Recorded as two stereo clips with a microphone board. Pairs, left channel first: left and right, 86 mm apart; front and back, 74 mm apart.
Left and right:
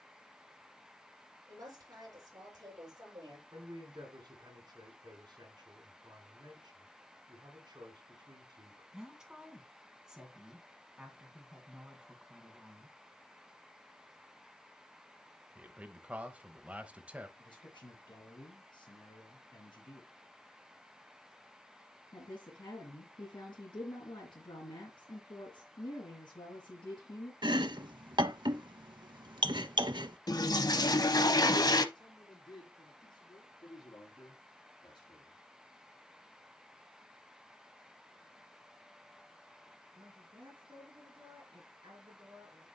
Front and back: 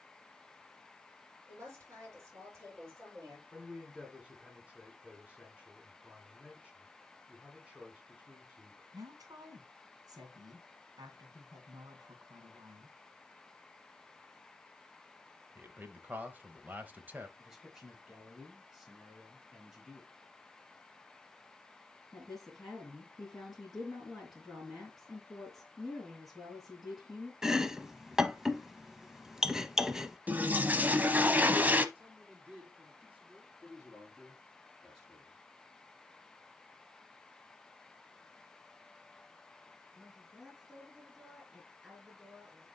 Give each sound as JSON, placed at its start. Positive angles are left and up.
{"t": 1.5, "sound": "a woman speaking", "azimuth_deg": -130, "distance_m": 6.0}
{"t": 3.5, "sound": "a man speaking", "azimuth_deg": -110, "distance_m": 2.5}
{"t": 8.9, "sound": "a woman speaking", "azimuth_deg": -170, "distance_m": 2.5}
{"t": 15.6, "sound": "a man speaking", "azimuth_deg": -150, "distance_m": 1.1}
{"t": 17.4, "sound": "a man speaking", "azimuth_deg": 100, "distance_m": 3.0}
{"t": 22.1, "sound": "a woman speaking", "azimuth_deg": 95, "distance_m": 2.5}
{"t": 27.4, "sound": "chopping", "azimuth_deg": -100, "distance_m": 0.6}
{"t": 30.3, "sound": "a toilet flushing", "azimuth_deg": 120, "distance_m": 0.7}
{"t": 31.9, "sound": "a man speaking", "azimuth_deg": 115, "distance_m": 4.0}
{"t": 33.6, "sound": "a man speaking", "azimuth_deg": 90, "distance_m": 3.5}
{"t": 40.0, "sound": "a woman speaking", "azimuth_deg": -95, "distance_m": 3.5}